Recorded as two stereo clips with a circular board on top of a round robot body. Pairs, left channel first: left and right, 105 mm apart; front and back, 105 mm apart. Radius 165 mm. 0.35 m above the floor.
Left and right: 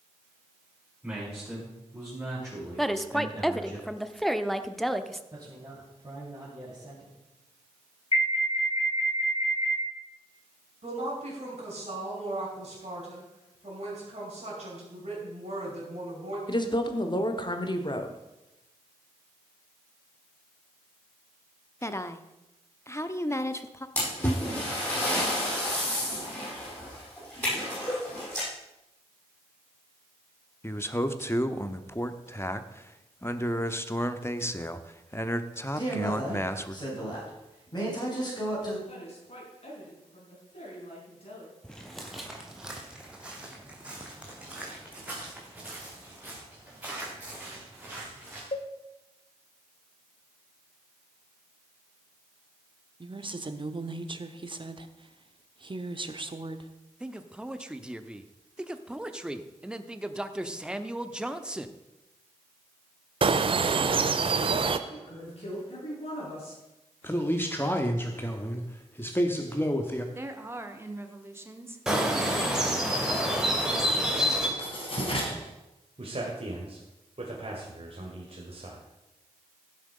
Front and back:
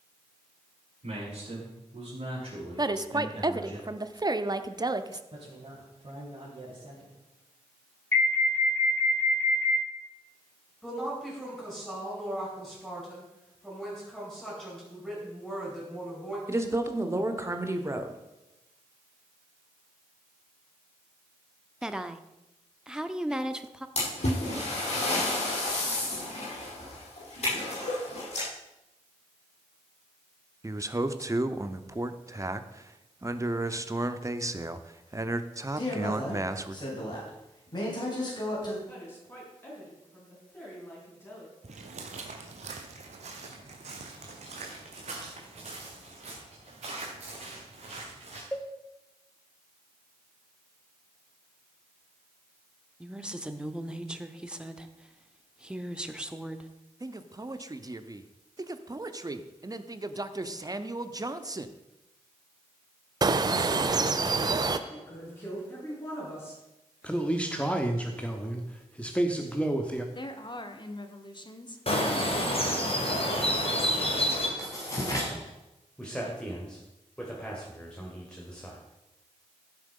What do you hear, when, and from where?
1.0 s a man speaking: 165° right, 6 m; by 3.8 s 140° right, 5 m
2.8 s a woman speaking: straight behind, 0.9 m
5.3 s a man speaking: 145° right, 4 m
8.1 s an alarm: 65° left, 7.5 m
10.8 s a woman speaking: 90° right, 5.5 m
16.5 s a woman speaking: 120° left, 1.5 m
21.8 s a woman speaking: 105° left, 1.0 m
24.0 s a splash: 20° left, 6 m
30.6 s a man speaking: 140° left, 0.9 m
35.8 s a man speaking: 45° left, 4 m
38.9 s a woman speaking: 70° left, 4.5 m
41.6 s footsteps: 170° left, 0.7 m; by 48.4 s 165° right, 4.5 m
48.5 s a cowbell: 80° left, 1.6 m
53.0 s a woman speaking: 100° right, 1.1 m
57.0 s a man speaking: 165° right, 1.0 m
63.2 s a bird: 130° right, 0.5 m
64.9 s a woman speaking: 65° left, 6 m
67.0 s a man speaking: 60° left, 1.5 m
70.2 s a woman speaking: 30° right, 1.4 m
71.9 s a bird: 5° right, 2.5 m
74.6 s writing: 60° left, 3.5 m
76.0 s a man speaking: 80° right, 2.0 m